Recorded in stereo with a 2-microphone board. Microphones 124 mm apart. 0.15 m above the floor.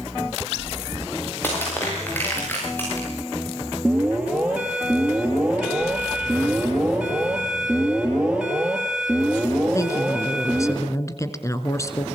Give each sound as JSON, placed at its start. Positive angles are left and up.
{"t": 1.4, "sound": "crushing", "side_deg": 15, "distance_m": 9.0}
{"t": 3.9, "sound": "an alarm", "side_deg": -5, "distance_m": 4.0}
{"t": 9.7, "sound": "a woman speaking", "side_deg": 25, "distance_m": 1.7}